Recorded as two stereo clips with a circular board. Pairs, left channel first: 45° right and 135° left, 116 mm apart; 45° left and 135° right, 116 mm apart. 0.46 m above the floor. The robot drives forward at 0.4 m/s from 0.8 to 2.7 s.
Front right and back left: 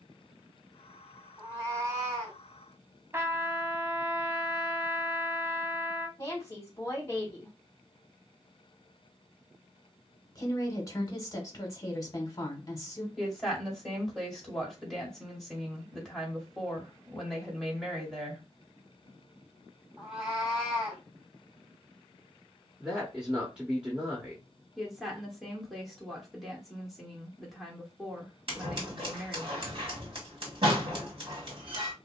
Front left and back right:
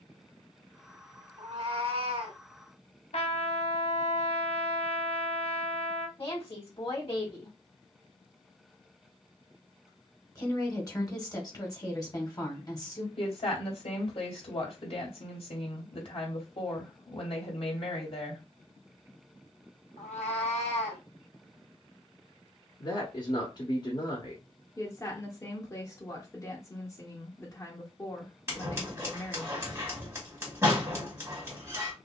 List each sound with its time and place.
1.4 s a cat meowing: 160° right, 1.5 m; by 2.4 s 165° right, 1.9 m
3.1 s a trumpet: 65° left, 0.7 m
6.2 s a woman speaking: 15° left, 3 m
10.3 s a woman speaking: 5° left, 1.6 m
13.2 s a woman speaking: 40° left, 2 m
20.0 s a cat meowing: 50° left, 1.6 m
22.8 s a woman speaking: 55° left, 1.2 m
24.8 s a woman speaking: 45° left, 1.3 m
28.5 s scissors: 165° left, 2 m